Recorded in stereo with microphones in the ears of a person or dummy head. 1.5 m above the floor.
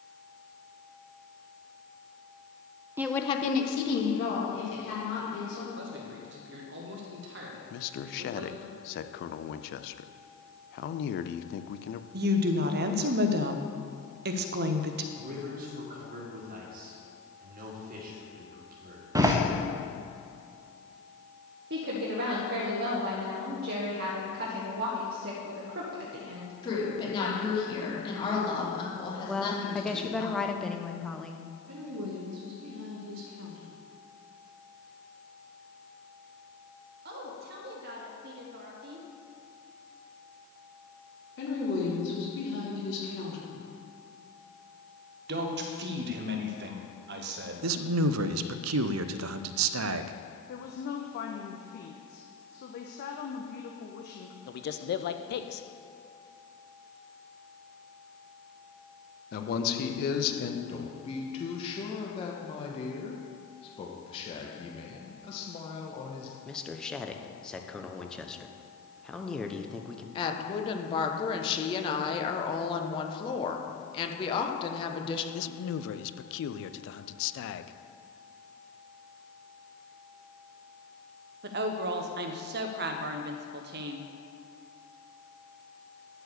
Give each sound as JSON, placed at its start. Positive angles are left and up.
{"t": 3.0, "sound": "a woman speaking", "side_deg": -15, "distance_m": 0.7}
{"t": 5.8, "sound": "a man speaking", "side_deg": -60, "distance_m": 1.7}
{"t": 7.7, "sound": "a man speaking", "side_deg": 55, "distance_m": 0.5}
{"t": 12.1, "sound": "a woman speaking", "side_deg": -50, "distance_m": 0.8}
{"t": 15.2, "sound": "a man speaking", "side_deg": -50, "distance_m": 2.0}
{"t": 19.1, "sound": "a door slam", "side_deg": -15, "distance_m": 0.7}
{"t": 21.7, "sound": "a woman speaking", "side_deg": -55, "distance_m": 1.4}
{"t": 26.6, "sound": "a woman speaking", "side_deg": 25, "distance_m": 3.0}
{"t": 29.3, "sound": "a woman speaking", "side_deg": 0, "distance_m": 0.7}
{"t": 31.7, "sound": "a woman speaking", "side_deg": -80, "distance_m": 1.5}
{"t": 37.0, "sound": "a woman speaking", "side_deg": -55, "distance_m": 2.0}
{"t": 41.4, "sound": "a woman speaking", "side_deg": 70, "distance_m": 3.5}
{"t": 45.3, "sound": "a man speaking", "side_deg": -55, "distance_m": 0.8}
{"t": 47.6, "sound": "a man speaking", "side_deg": -85, "distance_m": 0.5}
{"t": 50.5, "sound": "a woman speaking", "side_deg": 55, "distance_m": 0.9}
{"t": 54.5, "sound": "a man speaking", "side_deg": 55, "distance_m": 0.6}
{"t": 59.3, "sound": "a man speaking", "side_deg": 55, "distance_m": 1.1}
{"t": 60.7, "sound": "a man speaking", "side_deg": 30, "distance_m": 1.0}
{"t": 66.5, "sound": "a man speaking", "side_deg": 5, "distance_m": 0.8}
{"t": 70.2, "sound": "a woman speaking", "side_deg": 30, "distance_m": 1.0}
{"t": 75.3, "sound": "a man speaking", "side_deg": 75, "distance_m": 0.6}
{"t": 81.4, "sound": "a woman speaking", "side_deg": -55, "distance_m": 0.9}